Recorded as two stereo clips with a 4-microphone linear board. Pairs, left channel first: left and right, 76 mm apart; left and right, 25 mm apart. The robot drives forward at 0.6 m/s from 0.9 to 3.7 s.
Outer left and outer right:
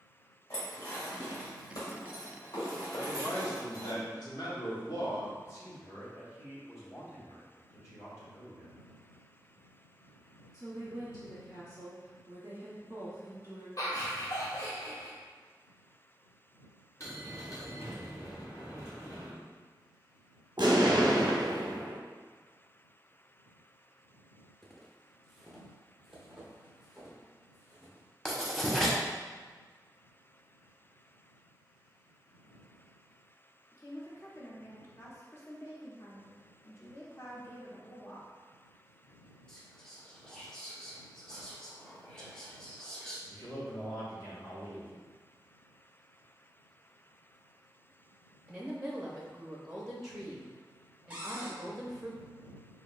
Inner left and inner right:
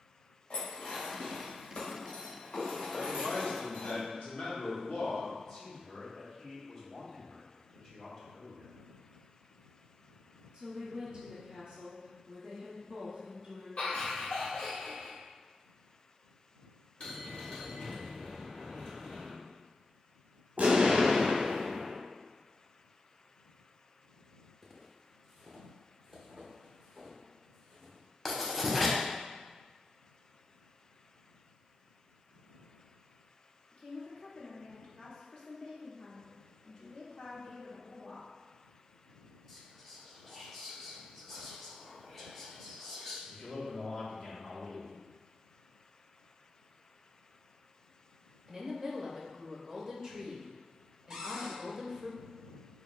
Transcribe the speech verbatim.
advised him that as a matter of law, it seemed to her that he was wanting her, that she ought to go to him. So they went to the castle where they had both endured. King was a carpenter man, asked for some baking honey, and Julia Cloud gave her the whole lot. If you'll open the lock again, I'll leave. And in the middle of it grew a golden tree, and on a golden fruit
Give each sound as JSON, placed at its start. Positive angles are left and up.
{"t": 0.5, "sound": "dishes clattering", "side_deg": 50, "distance_m": 1.9}
{"t": 2.9, "sound": "a man speaking", "side_deg": 50, "distance_m": 1.3}
{"t": 5.4, "sound": "a man speaking", "side_deg": 45, "distance_m": 1.5}
{"t": 10.5, "sound": "a woman speaking", "side_deg": -30, "distance_m": 1.5}
{"t": 13.8, "sound": "laughter", "side_deg": 55, "distance_m": 1.2}
{"t": 17.0, "sound": "a bell", "side_deg": 45, "distance_m": 1.1}
{"t": 20.6, "sound": "an explosion", "side_deg": -65, "distance_m": 0.6}
{"t": 24.6, "sound": "footsteps", "side_deg": 0, "distance_m": 0.7}
{"t": 28.2, "sound": "writing", "side_deg": 5, "distance_m": 0.8}
{"t": 33.7, "sound": "a woman speaking", "side_deg": 35, "distance_m": 0.9}
{"t": 39.5, "sound": "whispering", "side_deg": 10, "distance_m": 1.1}
{"t": 43.3, "sound": "a man speaking", "side_deg": 50, "distance_m": 1.1}
{"t": 48.5, "sound": "a woman speaking", "side_deg": -5, "distance_m": 0.5}
{"t": 51.1, "sound": "a cupboard door", "side_deg": -20, "distance_m": 1.0}